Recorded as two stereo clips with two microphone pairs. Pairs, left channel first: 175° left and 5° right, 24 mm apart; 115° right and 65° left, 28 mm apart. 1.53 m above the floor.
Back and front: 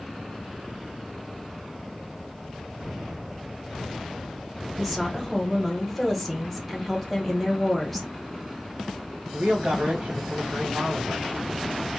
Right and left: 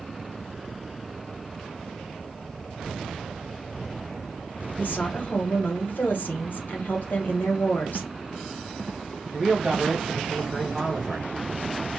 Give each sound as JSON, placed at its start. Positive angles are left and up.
{"t": 4.8, "sound": "a woman speaking", "azimuth_deg": -105, "distance_m": 1.0}
{"t": 9.3, "sound": "a man speaking", "azimuth_deg": -10, "distance_m": 1.1}